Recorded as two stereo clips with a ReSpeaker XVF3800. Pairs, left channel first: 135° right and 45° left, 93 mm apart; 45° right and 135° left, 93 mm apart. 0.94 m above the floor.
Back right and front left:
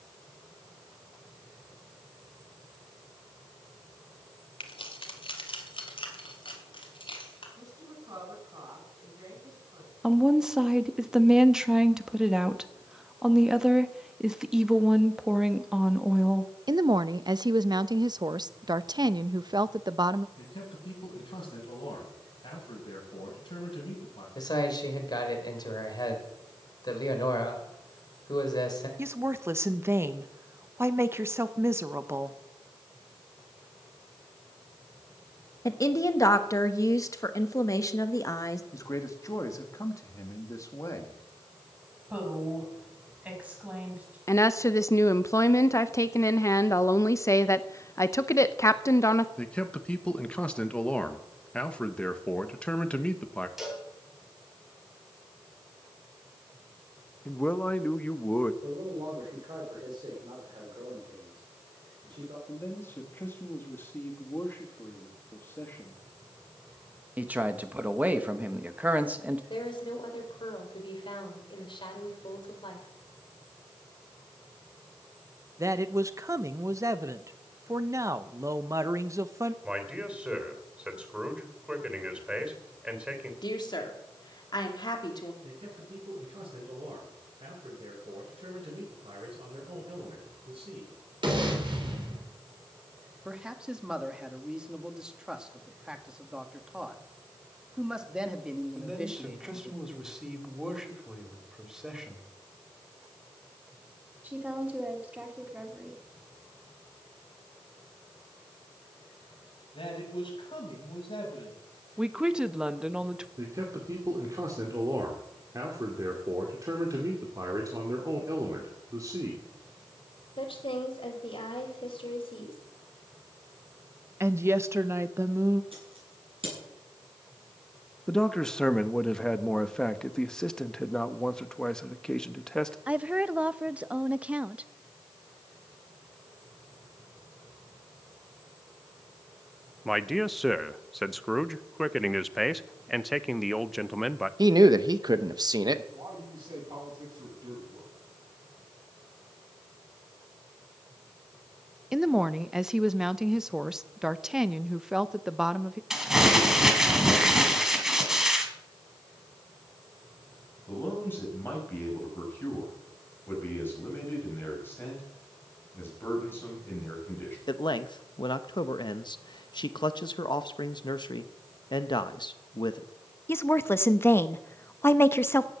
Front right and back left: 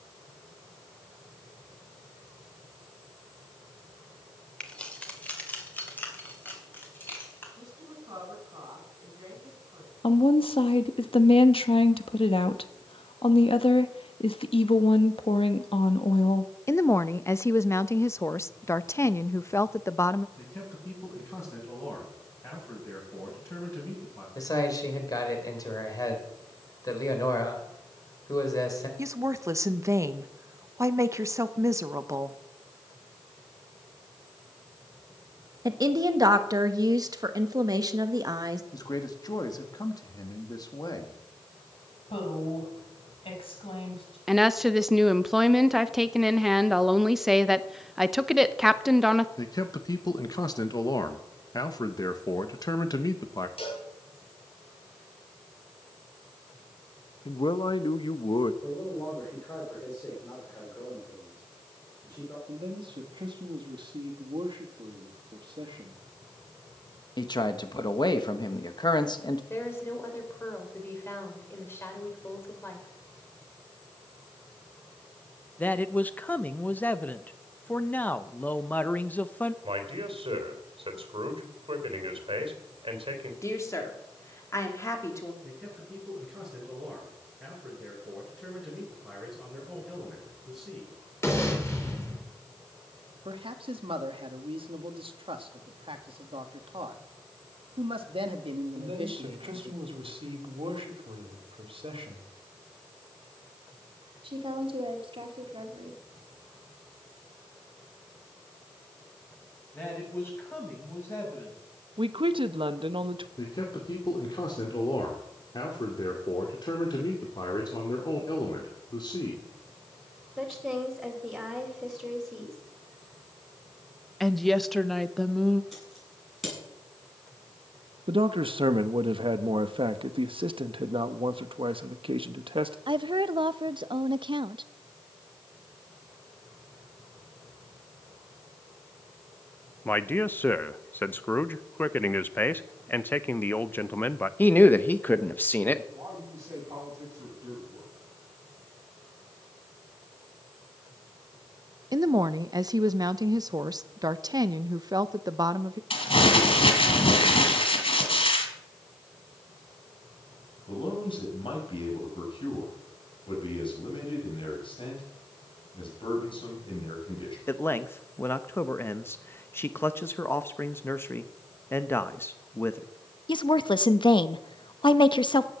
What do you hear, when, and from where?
4.6 s keys jangling: 125° right, 2.0 m; by 7.5 s 110° right, 4.5 m
7.6 s a woman speaking: 90° left, 8.5 m
10.0 s a woman speaking: 40° right, 1.0 m
16.7 s a woman speaking: 10° left, 0.6 m
20.4 s a man speaking: 105° right, 6 m
24.4 s a man speaking: 95° right, 3 m
29.0 s a woman speaking: 95° left, 0.9 m
35.6 s a woman speaking: 175° left, 1.2 m
38.7 s a man speaking: 85° right, 1.8 m
42.1 s a woman speaking: 30° right, 5.5 m
44.3 s a woman speaking: 140° right, 0.7 m
49.4 s a man speaking: 65° right, 1.1 m
53.6 s a cowbell: 40° right, 3.5 m
57.2 s a man speaking: 65° right, 0.8 m
58.6 s a man speaking: 20° left, 4 m
62.5 s a man speaking: 160° left, 2 m
67.2 s a man speaking: 25° right, 1.3 m
69.5 s a woman speaking: 110° right, 4 m
75.6 s a man speaking: 15° left, 0.8 m
79.6 s a man speaking: 120° left, 3 m
83.4 s a woman speaking: 100° right, 2.5 m
85.4 s a man speaking: 45° left, 9.5 m
91.2 s an explosion: 15° left, 3.5 m
93.2 s a man speaking: 125° left, 1.6 m
98.8 s a man speaking: 125° left, 3 m
104.2 s a woman speaking: 115° left, 3 m
109.7 s a man speaking: 110° right, 6.5 m
112.0 s a woman speaking: 125° left, 0.9 m
113.4 s a man speaking: 5° right, 2 m
120.4 s a woman speaking: 135° right, 3 m
124.2 s a woman speaking: 40° left, 0.8 m
125.7 s scissors: 45° left, 8.5 m
128.1 s a man speaking: 140° left, 1.0 m
132.9 s a woman speaking: 120° left, 0.6 m
139.8 s a man speaking: 45° right, 0.5 m
144.4 s a man speaking: 20° left, 0.8 m
145.9 s a man speaking: 80° left, 8 m
151.9 s a woman speaking: 125° left, 0.6 m
155.9 s crumpling: 40° right, 2 m
160.7 s a man speaking: 70° right, 5 m
167.5 s a man speaking: 105° right, 0.7 m
173.3 s a woman speaking: 75° right, 0.8 m